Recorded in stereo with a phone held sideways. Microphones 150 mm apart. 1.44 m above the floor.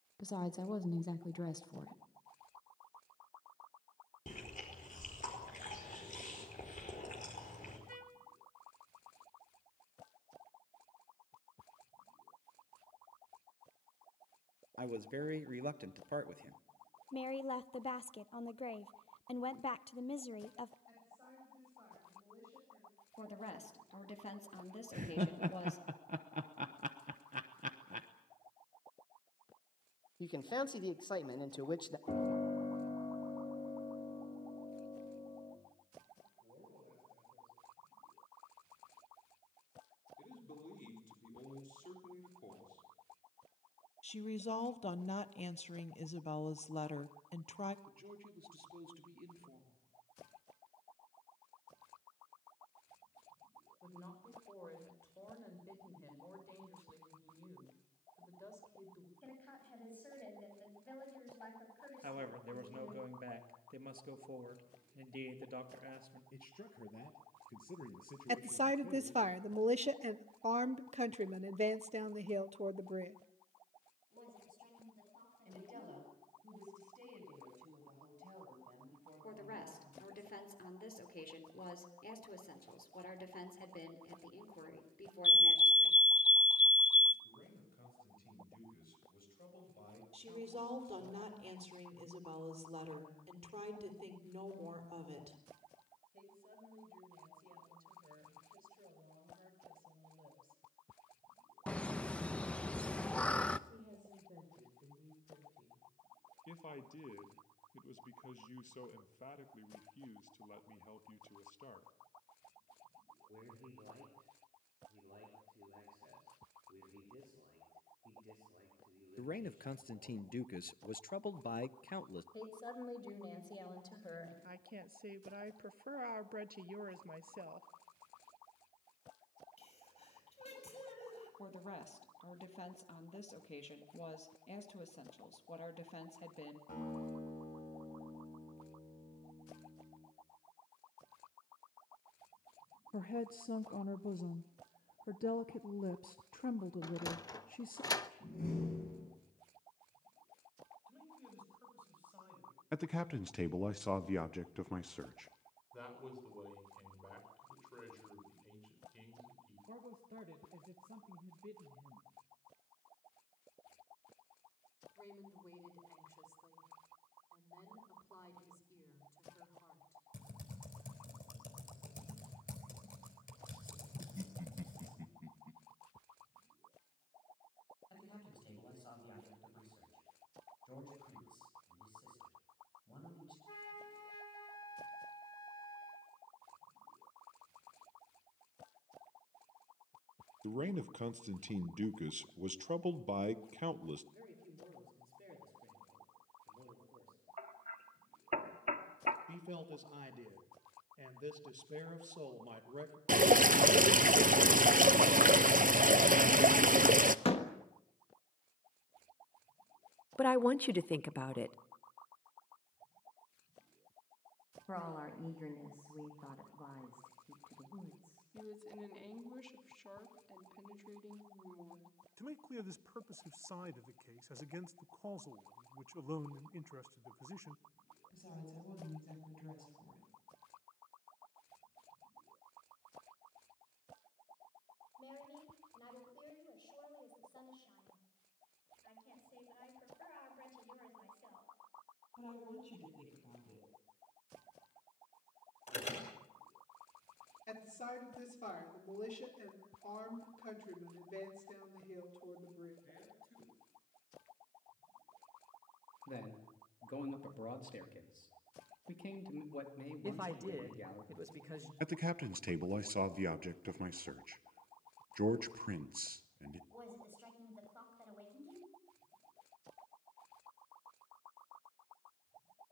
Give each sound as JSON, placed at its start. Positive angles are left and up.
{"t": 0.2, "sound": "a woman speaking", "side_deg": 25, "distance_m": 1.1}
{"t": 4.3, "sound": "chewing", "side_deg": 60, "distance_m": 5.0}
{"t": 7.9, "sound": "a trumpet", "side_deg": -65, "distance_m": 1.4}
{"t": 14.8, "sound": "a man speaking", "side_deg": -70, "distance_m": 1.0}
{"t": 17.1, "sound": "a woman speaking", "side_deg": 40, "distance_m": 0.7}
{"t": 20.9, "sound": "a woman speaking", "side_deg": -20, "distance_m": 9.0}
{"t": 23.2, "sound": "a woman speaking", "side_deg": 50, "distance_m": 2.5}
{"t": 24.9, "sound": "laughter", "side_deg": -60, "distance_m": 1.1}
{"t": 30.2, "sound": "a man speaking", "side_deg": 30, "distance_m": 1.1}
{"t": 32.1, "sound": "a piano", "side_deg": 45, "distance_m": 4.0}
{"t": 36.2, "sound": "a man speaking", "side_deg": -70, "distance_m": 8.5}
{"t": 40.2, "sound": "a man speaking", "side_deg": 65, "distance_m": 4.0}
{"t": 44.0, "sound": "a woman speaking", "side_deg": 45, "distance_m": 1.0}
{"t": 47.9, "sound": "a woman speaking", "side_deg": -85, "distance_m": 3.0}
{"t": 53.8, "sound": "a woman speaking", "side_deg": 20, "distance_m": 6.0}
{"t": 59.2, "sound": "a woman speaking", "side_deg": 10, "distance_m": 8.0}
{"t": 62.0, "sound": "a man speaking", "side_deg": -75, "distance_m": 2.5}
{"t": 66.3, "sound": "a man speaking", "side_deg": 75, "distance_m": 1.7}
{"t": 68.3, "sound": "a woman speaking", "side_deg": -50, "distance_m": 0.8}
{"t": 74.1, "sound": "a woman speaking", "side_deg": -65, "distance_m": 9.5}
{"t": 75.5, "sound": "a woman speaking", "side_deg": -55, "distance_m": 9.0}
{"t": 79.2, "sound": "a woman speaking", "side_deg": 75, "distance_m": 4.0}
{"t": 85.2, "sound": "a fire alarm", "side_deg": 30, "distance_m": 0.8}
{"t": 87.2, "sound": "a man speaking", "side_deg": 90, "distance_m": 8.0}
{"t": 90.1, "sound": "a woman speaking", "side_deg": -45, "distance_m": 3.5}
{"t": 96.1, "sound": "a woman speaking", "side_deg": -75, "distance_m": 6.5}
{"t": 101.7, "sound": "laughter", "side_deg": 10, "distance_m": 1.0}
{"t": 103.7, "sound": "a woman speaking", "side_deg": -55, "distance_m": 5.5}
{"t": 106.5, "sound": "a man speaking", "side_deg": 55, "distance_m": 1.4}
{"t": 113.3, "sound": "a man speaking", "side_deg": -85, "distance_m": 4.5}
{"t": 119.2, "sound": "a man speaking", "side_deg": 75, "distance_m": 0.6}
{"t": 122.3, "sound": "a woman speaking", "side_deg": 25, "distance_m": 5.5}
{"t": 124.4, "sound": "a woman speaking", "side_deg": -80, "distance_m": 1.0}
{"t": 129.6, "sound": "a sneeze", "side_deg": 45, "distance_m": 7.5}
{"t": 131.4, "sound": "a woman speaking", "side_deg": 45, "distance_m": 2.5}
{"t": 136.7, "sound": "a guitar", "side_deg": 65, "distance_m": 8.5}
{"t": 142.9, "sound": "a woman speaking", "side_deg": 70, "distance_m": 0.7}
{"t": 146.8, "sound": "a sliding door", "side_deg": 25, "distance_m": 0.8}
{"t": 148.2, "sound": "a door slam", "side_deg": 75, "distance_m": 8.5}
{"t": 150.9, "sound": "a man speaking", "side_deg": -10, "distance_m": 7.5}
{"t": 152.7, "sound": "a man speaking", "side_deg": -5, "distance_m": 0.6}
{"t": 155.7, "sound": "a man speaking", "side_deg": 5, "distance_m": 6.0}
{"t": 159.7, "sound": "a man speaking", "side_deg": -70, "distance_m": 1.8}
{"t": 164.9, "sound": "a woman speaking", "side_deg": 20, "distance_m": 5.0}
{"t": 170.1, "sound": "typing on a keyboard", "side_deg": 65, "distance_m": 4.0}
{"t": 174.0, "sound": "laughter", "side_deg": -20, "distance_m": 1.4}
{"t": 177.9, "sound": "a man speaking", "side_deg": 30, "distance_m": 10.0}
{"t": 183.5, "sound": "a flute", "side_deg": 30, "distance_m": 1.9}
{"t": 190.4, "sound": "a man speaking", "side_deg": -55, "distance_m": 0.9}
{"t": 194.1, "sound": "a man speaking", "side_deg": -80, "distance_m": 4.0}
{"t": 197.4, "sound": "hammering", "side_deg": -55, "distance_m": 1.3}
{"t": 199.3, "sound": "a man speaking", "side_deg": -55, "distance_m": 2.0}
{"t": 203.1, "sound": "dripping", "side_deg": -65, "distance_m": 0.7}
{"t": 207.2, "sound": "a door slam", "side_deg": 40, "distance_m": 1.5}
{"t": 210.2, "sound": "a woman speaking", "side_deg": 10, "distance_m": 0.5}
{"t": 214.7, "sound": "a woman speaking", "side_deg": 15, "distance_m": 2.5}
{"t": 218.3, "sound": "a woman speaking", "side_deg": 0, "distance_m": 3.0}
{"t": 222.2, "sound": "a man speaking", "side_deg": -20, "distance_m": 0.8}
{"t": 228.1, "sound": "a woman speaking", "side_deg": 75, "distance_m": 8.5}
{"t": 235.0, "sound": "a woman speaking", "side_deg": 30, "distance_m": 6.0}
{"t": 238.8, "sound": "a woman speaking", "side_deg": 65, "distance_m": 7.5}
{"t": 242.2, "sound": "a woman speaking", "side_deg": 40, "distance_m": 10.0}
{"t": 245.7, "sound": "an alarm", "side_deg": 50, "distance_m": 6.5}
{"t": 247.5, "sound": "a woman speaking", "side_deg": 60, "distance_m": 5.0}
{"t": 252.8, "sound": "a man speaking", "side_deg": 75, "distance_m": 9.0}
{"t": 256.1, "sound": "a man speaking", "side_deg": 60, "distance_m": 3.0}
{"t": 260.0, "sound": "a man speaking", "side_deg": -20, "distance_m": 2.5}
{"t": 261.8, "sound": "a man speaking", "side_deg": -75, "distance_m": 0.9}
{"t": 266.7, "sound": "a woman speaking", "side_deg": -15, "distance_m": 6.5}